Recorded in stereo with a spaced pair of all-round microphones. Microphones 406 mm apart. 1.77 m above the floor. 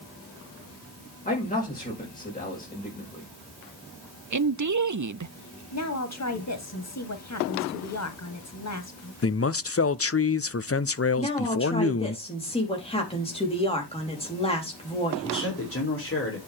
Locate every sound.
1.2 s a man speaking: 20° left (ahead or behind), 5.5 m
4.3 s a woman speaking: 45° right (ahead or behind), 0.5 m
5.7 s a woman speaking: 45° left (ahead or behind), 1.6 m
9.2 s a man speaking: 35° left (ahead or behind), 0.6 m
11.2 s a woman speaking: 15° left (ahead or behind), 4 m
15.2 s a man speaking: 35° left (ahead or behind), 5.5 m